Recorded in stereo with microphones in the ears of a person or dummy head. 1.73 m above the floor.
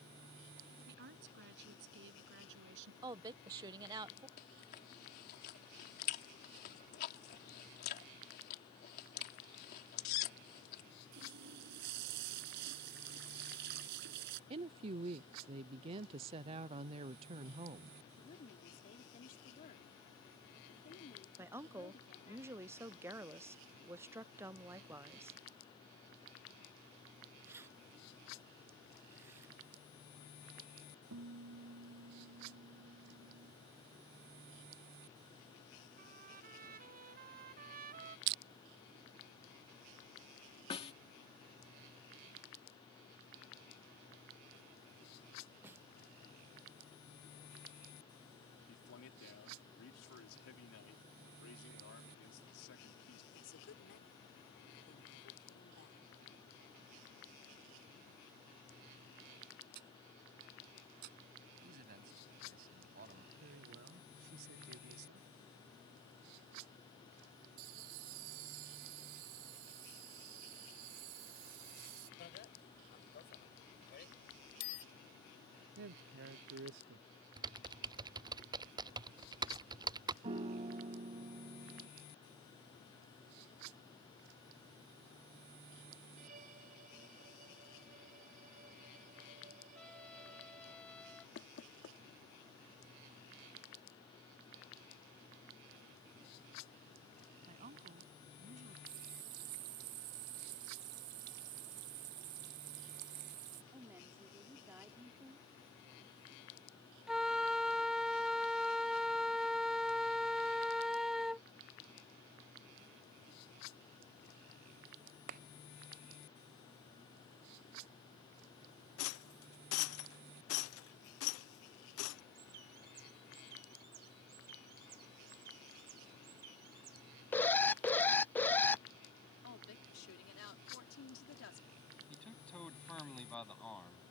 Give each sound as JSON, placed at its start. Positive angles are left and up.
{"t": 0.9, "sound": "a woman speaking", "side_deg": -60}
{"t": 3.0, "sound": "a woman speaking", "side_deg": -20}
{"t": 4.4, "sound": "chewing", "side_deg": 50}
{"t": 11.1, "sound": "a running tap", "side_deg": -60}
{"t": 14.5, "sound": "a woman speaking", "side_deg": -30}
{"t": 18.2, "sound": "a woman speaking", "side_deg": 40}
{"t": 21.4, "sound": "a woman speaking", "side_deg": -15}
{"t": 27.4, "sound": "keys jangling", "side_deg": -10}
{"t": 31.1, "sound": "a guitar", "side_deg": -80}
{"t": 36.0, "sound": "a trumpet", "side_deg": -45}
{"t": 38.3, "sound": "crushing", "side_deg": -60}
{"t": 40.7, "sound": "a snare drum", "side_deg": 25}
{"t": 45.6, "sound": "a snare drum", "side_deg": -10}
{"t": 48.7, "sound": "a man speaking", "side_deg": 80}
{"t": 53.3, "sound": "a woman speaking", "side_deg": 65}
{"t": 59.8, "sound": "breathing", "side_deg": -55}
{"t": 61.6, "sound": "a man speaking", "side_deg": -45}
{"t": 63.4, "sound": "a man speaking", "side_deg": -55}
{"t": 67.6, "sound": "laughter", "side_deg": -80}
{"t": 72.2, "sound": "a bicycle bell", "side_deg": 60}
{"t": 75.8, "sound": "a man speaking", "side_deg": -60}
{"t": 77.4, "sound": "typing on a keyboard", "side_deg": -20}
{"t": 80.2, "sound": "a piano", "side_deg": -30}
{"t": 86.2, "sound": "a violin", "side_deg": -45}
{"t": 89.8, "sound": "a trumpet", "side_deg": 5}
{"t": 91.3, "sound": "knocking", "side_deg": 55}
{"t": 97.5, "sound": "a woman speaking", "side_deg": -40}
{"t": 98.8, "sound": "a running tap", "side_deg": -55}
{"t": 103.7, "sound": "a woman speaking", "side_deg": -10}
{"t": 107.1, "sound": "a flute", "side_deg": 0}
{"t": 115.3, "sound": "a clap", "side_deg": -45}
{"t": 119.0, "sound": "a rattle", "side_deg": 75}
{"t": 122.3, "sound": "a bird", "side_deg": -50}
{"t": 127.3, "sound": "an alarm", "side_deg": 10}
{"t": 129.4, "sound": "a woman speaking", "side_deg": 85}
{"t": 132.1, "sound": "a man speaking", "side_deg": 5}